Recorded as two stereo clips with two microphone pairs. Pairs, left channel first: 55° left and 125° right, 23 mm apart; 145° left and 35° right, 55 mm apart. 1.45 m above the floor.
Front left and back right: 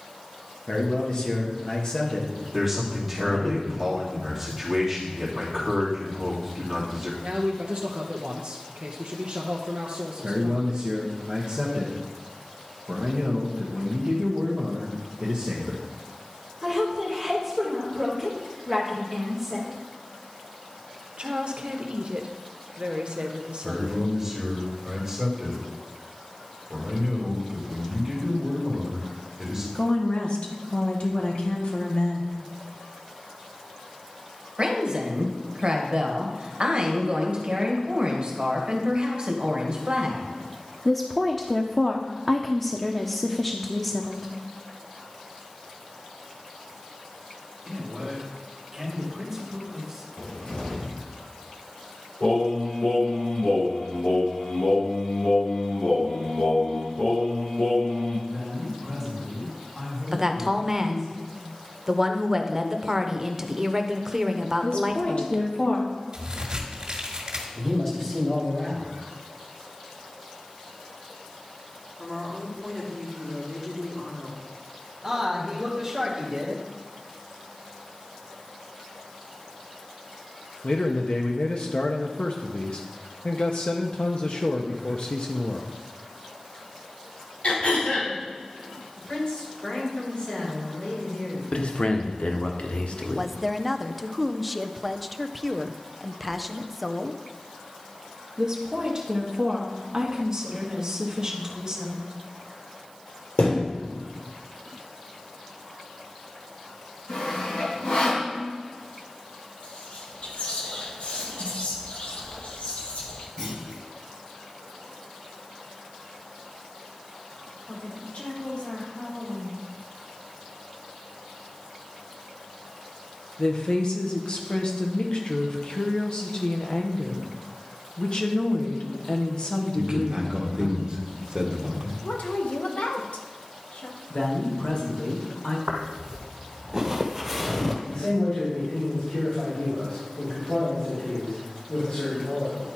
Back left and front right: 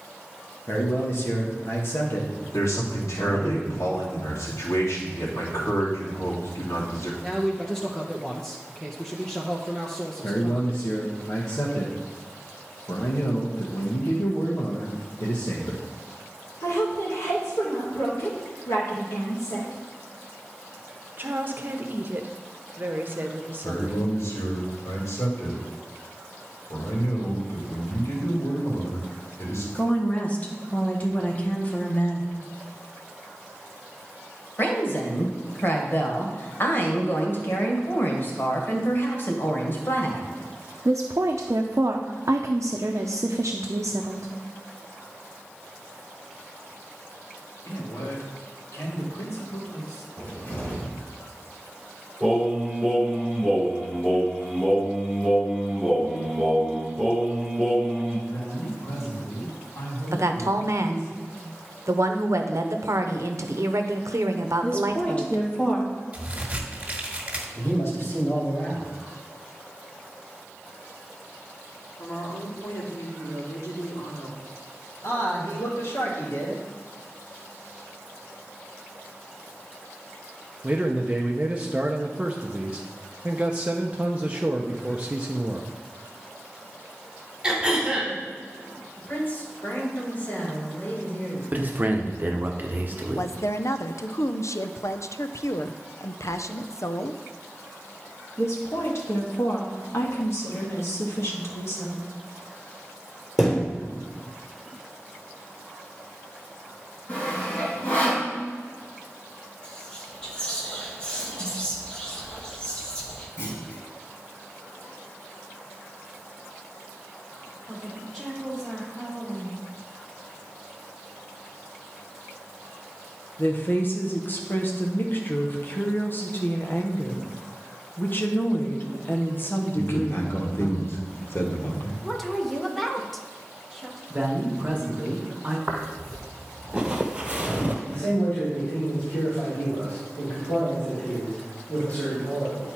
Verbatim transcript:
Very well, monsieur. I accept it. There's something terribly appalling in our situation, yet my courage and hopes do not desert. Now we'd better stock up at once, in case we should be shut off from our sources. Very well, monsieur. I accept it. For I know that when you give your word of honor, it is sacred. I hope that heads were not broken, Raggedy Ann said. Charles can't eat it, Very said with his son. Very well, monsieur. I accept it. For I know that when you give your word of honor, it is... Go and rest while I do what I can for a man. Crimson, cried Belle. I'm going to carry an orange scarf and perhaps an orange flag. This point, therefore, I considered as sufficiently settled. In a word, can the principal is... Boom, boom, boom, boom, boom, boom, boom, boom, boom, boom. But that tall man, the one who had led the party into the irregular clearing about the light point, therefore. He must have seen all around. From our own point of view, we are rigidly honorable. Ah, he looked a shark, he did. Later in the day, we made a start on the first of these, and got seven tons ashore before ceasing work. The prince sprang from the saddle and laid his ear. But his friend interrupted hastily. Was there another to whom she had pledged her pure and passionate soul? This point, therefore, I consider as sufficiently settled. Their faces expressed a mixture of curiosity and anger, which annoyed and in some degree... Get back on things, said the mother. What are you about? Then, presently, I... The same way to the Athenians purified Delos in compliance, it is, with a certain oil.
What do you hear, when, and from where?
0.7 s a man speaking: 105° left, 1.8 m
2.5 s a man speaking: 155° left, 2.5 m
7.2 s a man speaking: 135° right, 0.8 m
10.2 s a man speaking: 175° left, 1.2 m
16.6 s a woman speaking: 145° left, 2 m
21.2 s a woman speaking: 85° right, 1.0 m
23.6 s a man speaking: 155° left, 3 m
29.8 s a woman speaking: 85° left, 1.4 m
34.6 s a woman speaking: 170° right, 1.8 m
40.9 s a woman speaking: 25° right, 0.7 m
47.6 s a man speaking: 160° left, 2 m
50.2 s a cupboard door: 85° left, 2 m
52.2 s singing: 50° left, 4 m
58.3 s a man speaking: 140° left, 3 m
60.1 s a woman speaking: 55° right, 0.8 m
64.6 s a woman speaking: 80° left, 1.9 m
66.1 s a crack: 90° right, 1.6 m
67.5 s a man speaking: 120° left, 3 m
72.0 s a woman speaking: 130° left, 3 m
75.0 s a man speaking: 150° left, 2.5 m
80.6 s a man speaking: 25° left, 0.6 m
87.4 s throat clearing: 40° left, 3.5 m
89.0 s a woman speaking: 95° left, 4 m
91.5 s a man speaking: 15° left, 1.0 m
93.2 s a woman speaking: 145° left, 0.5 m
98.4 s a woman speaking: 170° left, 1.6 m
103.4 s a thud: 55° left, 3.5 m
107.1 s sawing: 80° left, 4 m
109.6 s whispering: 75° left, 2 m
113.4 s a clunk: 105° left, 3 m
117.7 s a woman speaking: 60° left, 3.5 m
123.4 s a woman speaking: 95° left, 1.2 m
129.8 s a man speaking: 175° right, 1.6 m
132.0 s a woman speaking: 55° left, 1.2 m
134.1 s a man speaking: 30° left, 1.6 m
135.7 s footsteps: 110° right, 2 m; by 137.8 s 15° right, 1.6 m
137.8 s a man speaking: 90° left, 4 m